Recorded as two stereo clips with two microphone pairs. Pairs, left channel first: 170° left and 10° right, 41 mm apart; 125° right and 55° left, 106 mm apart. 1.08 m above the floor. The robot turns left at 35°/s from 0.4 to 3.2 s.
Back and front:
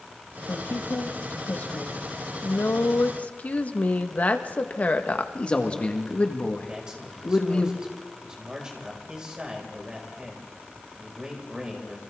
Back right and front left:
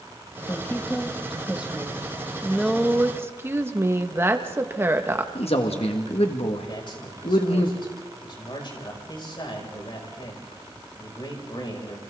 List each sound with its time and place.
0.5 s a woman speaking: 175° left, 2.0 m; by 2.0 s 120° left, 2.0 m
2.4 s a woman speaking: 150° left, 1.6 m; by 5.2 s 120° left, 1.6 m
5.3 s a man speaking: 135° right, 1.9 m
6.7 s a man speaking: 85° right, 6 m